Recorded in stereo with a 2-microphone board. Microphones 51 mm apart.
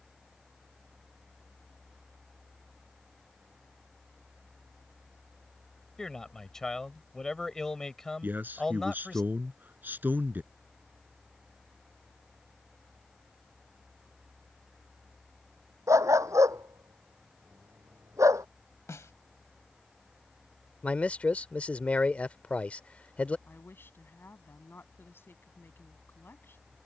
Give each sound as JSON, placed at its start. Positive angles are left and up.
{"t": 6.0, "sound": "a man speaking", "side_deg": 10}
{"t": 8.2, "sound": "a man speaking", "side_deg": -35}
{"t": 15.9, "sound": "a dog barking", "side_deg": -85}
{"t": 18.9, "sound": "a snare drum", "side_deg": 75}
{"t": 20.8, "sound": "a man speaking", "side_deg": 25}
{"t": 23.5, "sound": "a woman speaking", "side_deg": 45}